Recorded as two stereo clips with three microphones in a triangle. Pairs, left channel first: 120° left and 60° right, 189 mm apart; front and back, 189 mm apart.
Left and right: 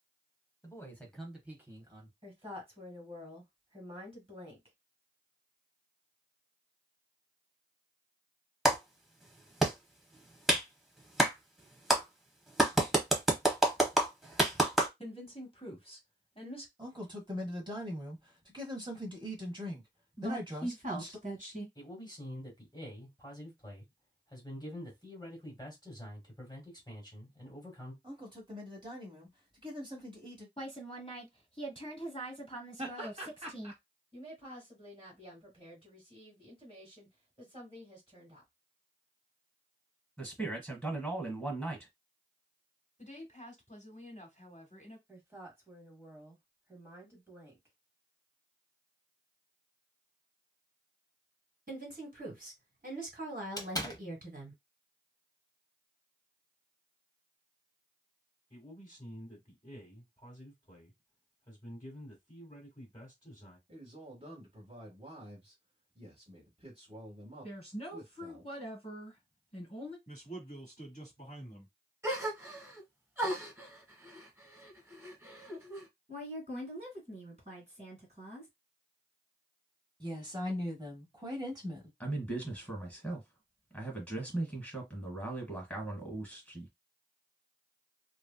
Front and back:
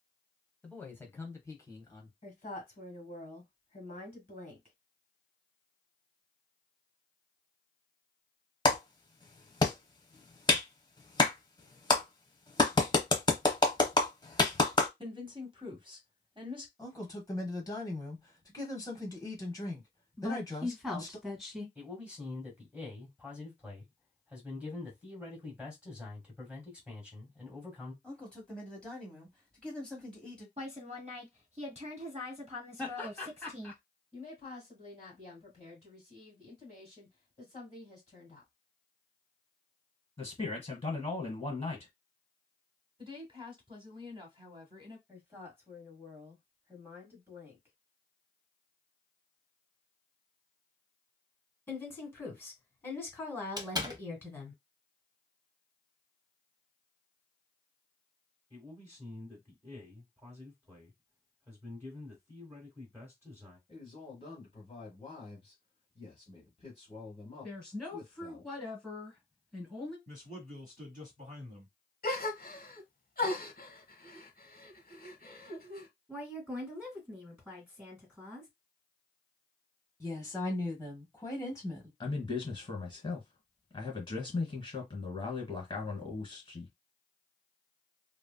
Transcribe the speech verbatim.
The boys had come to Peking on. Her thoughts were in a whirl, her mind a blank. Convincing proofs, and Miss Uncle took them into the dining room to give them something to eat and drink. Then but I dressed. He felt that she. It will be seen that the A positive play has been given the theoretically best design to prevent expansion and overcome. Uncle took them into the dining room to give them something to eat. And... Twice in one night, he had turned his eyes upon this girl of sixteen. You may possibly not be unprepared to receive the intimation that something has turned out. The spirits have done it all in one night. The day passed pleasantly enough, however, in a... Her thoughts were in a whirl, her mind a blank. Convincing proofs, and Miss Carlyle lent her ear to them. It will be seen that the A positive play has been given the theoretically best design. It is all done to provide wives. Yes, may the pit swallow them up. There's no fruit foul. Whatever, and only... Miss Woodville stood just behind them. Why, you're going to live with me, replied Santa Claus. Yes, I knew them. Quite intimate. I'm in business for myself. I have a dressmaking shop in the Raleigh Block, Aaron O Street.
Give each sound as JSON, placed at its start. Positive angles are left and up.
{"t": 0.6, "sound": "a man speaking", "azimuth_deg": 75, "distance_m": 1.0}
{"t": 2.2, "sound": "a woman speaking", "azimuth_deg": -15, "distance_m": 1.5}
{"t": 8.7, "sound": "a clap", "azimuth_deg": 25, "distance_m": 0.8}
{"t": 15.0, "sound": "a woman speaking", "azimuth_deg": 145, "distance_m": 1.1}
{"t": 16.8, "sound": "a man speaking", "azimuth_deg": -40, "distance_m": 1.1}
{"t": 20.2, "sound": "a woman speaking", "azimuth_deg": -90, "distance_m": 1.8}
{"t": 21.8, "sound": "a man speaking", "azimuth_deg": 110, "distance_m": 1.6}
{"t": 28.0, "sound": "a man speaking", "azimuth_deg": -75, "distance_m": 1.7}
{"t": 30.6, "sound": "a woman speaking", "azimuth_deg": 160, "distance_m": 1.6}
{"t": 32.8, "sound": "laughter", "azimuth_deg": -75, "distance_m": 1.2}
{"t": 34.1, "sound": "a woman speaking", "azimuth_deg": -20, "distance_m": 1.7}
{"t": 40.2, "sound": "a man speaking", "azimuth_deg": 35, "distance_m": 1.1}
{"t": 43.0, "sound": "a woman speaking", "azimuth_deg": 135, "distance_m": 1.3}
{"t": 45.1, "sound": "a woman speaking", "azimuth_deg": -120, "distance_m": 1.5}
{"t": 51.7, "sound": "a woman speaking", "azimuth_deg": -75, "distance_m": 1.9}
{"t": 53.6, "sound": "a door slam", "azimuth_deg": 155, "distance_m": 0.6}
{"t": 58.5, "sound": "a man speaking", "azimuth_deg": 135, "distance_m": 1.6}
{"t": 63.7, "sound": "a man speaking", "azimuth_deg": -35, "distance_m": 1.3}
{"t": 67.4, "sound": "a woman speaking", "azimuth_deg": 105, "distance_m": 1.8}
{"t": 70.1, "sound": "a man speaking", "azimuth_deg": 155, "distance_m": 1.3}
{"t": 72.0, "sound": "a gasp", "azimuth_deg": 10, "distance_m": 0.9}
{"t": 76.1, "sound": "a woman speaking", "azimuth_deg": -90, "distance_m": 1.9}
{"t": 80.0, "sound": "a woman speaking", "azimuth_deg": -40, "distance_m": 1.4}
{"t": 82.0, "sound": "a man speaking", "azimuth_deg": 40, "distance_m": 1.2}